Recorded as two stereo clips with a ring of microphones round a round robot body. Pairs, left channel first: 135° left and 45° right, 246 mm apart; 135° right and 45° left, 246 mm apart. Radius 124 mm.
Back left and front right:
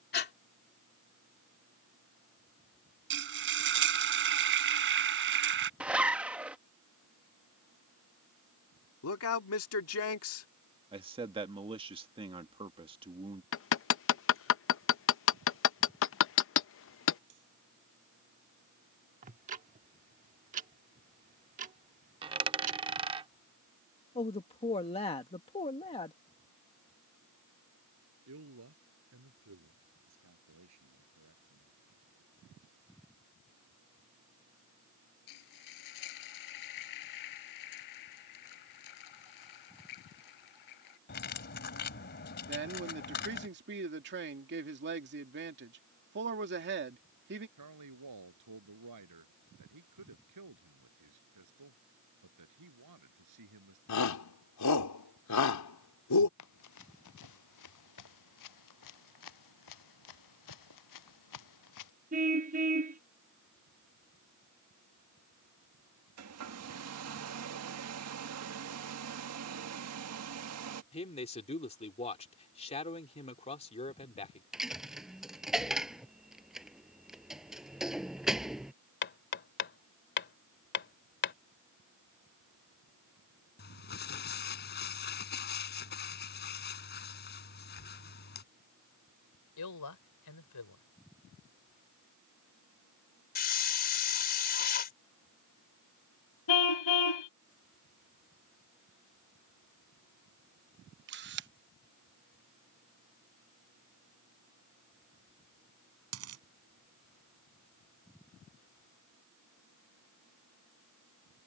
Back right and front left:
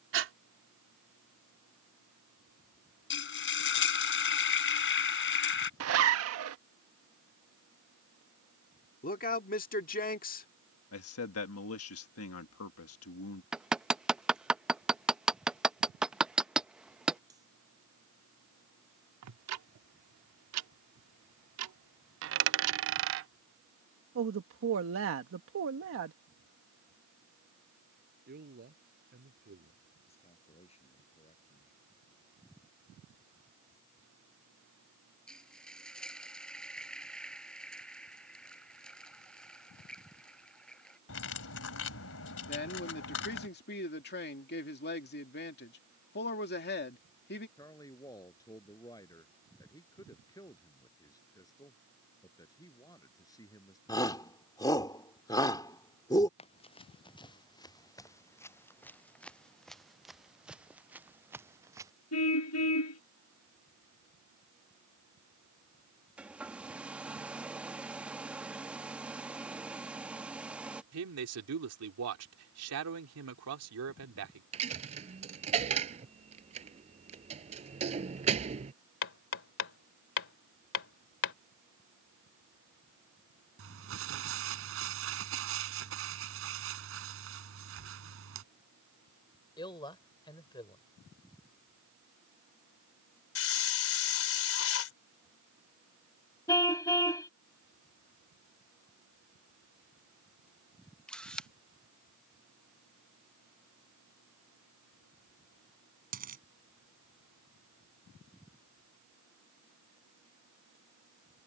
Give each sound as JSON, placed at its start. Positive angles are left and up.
{"t": 0.1, "sound": "breathing", "azimuth_deg": 85}
{"t": 3.1, "sound": "frying", "azimuth_deg": -90}
{"t": 5.8, "sound": "a zipper", "azimuth_deg": 40}
{"t": 9.0, "sound": "a man speaking", "azimuth_deg": 170}
{"t": 10.9, "sound": "a man speaking", "azimuth_deg": -115}
{"t": 13.5, "sound": "hammering", "azimuth_deg": 130}
{"t": 17.3, "sound": "cutlery clinking", "azimuth_deg": -30}
{"t": 19.2, "sound": "ticking", "azimuth_deg": 15}
{"t": 22.2, "sound": "a dropped coin", "azimuth_deg": 20}
{"t": 24.1, "sound": "a man speaking", "azimuth_deg": 70}
{"t": 28.3, "sound": "a man speaking", "azimuth_deg": -10}
{"t": 30.1, "sound": "a man speaking", "azimuth_deg": -70}
{"t": 35.3, "sound": "frying", "azimuth_deg": 140}
{"t": 41.1, "sound": "cutlery clinking", "azimuth_deg": -175}
{"t": 42.5, "sound": "a man speaking", "azimuth_deg": -90}
{"t": 47.6, "sound": "a man speaking", "azimuth_deg": -60}
{"t": 53.9, "sound": "a shout", "azimuth_deg": 150}
{"t": 56.4, "sound": "running footsteps", "azimuth_deg": 155}
{"t": 62.1, "sound": "a car horn", "azimuth_deg": -105}
{"t": 66.2, "sound": "a hair dryer", "azimuth_deg": -40}
{"t": 70.9, "sound": "a man speaking", "azimuth_deg": 70}
{"t": 74.5, "sound": "a dropped coin", "azimuth_deg": 40}
{"t": 79.0, "sound": "hammering", "azimuth_deg": -175}
{"t": 83.6, "sound": "crumpling", "azimuth_deg": 85}
{"t": 89.6, "sound": "a man speaking", "azimuth_deg": 150}
{"t": 93.3, "sound": "a hiss", "azimuth_deg": -170}
{"t": 96.5, "sound": "a car horn", "azimuth_deg": 150}
{"t": 101.1, "sound": "a camera shutter", "azimuth_deg": -50}
{"t": 106.1, "sound": "a dropped coin", "azimuth_deg": -10}